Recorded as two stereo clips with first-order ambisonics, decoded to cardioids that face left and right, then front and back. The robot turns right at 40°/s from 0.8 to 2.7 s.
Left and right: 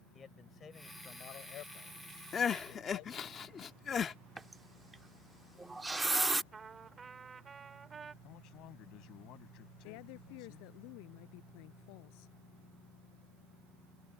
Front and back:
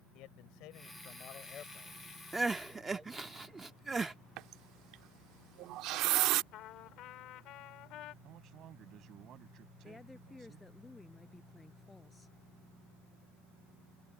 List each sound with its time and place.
0.1 s a man speaking: 25° left; by 3.3 s 100° left
2.3 s crying: 100° left; by 4.2 s 115° left
4.4 s a running tap: 170° right
6.5 s a trumpet: 25° right
8.2 s a man speaking: 130° left
9.8 s a woman speaking: 80° left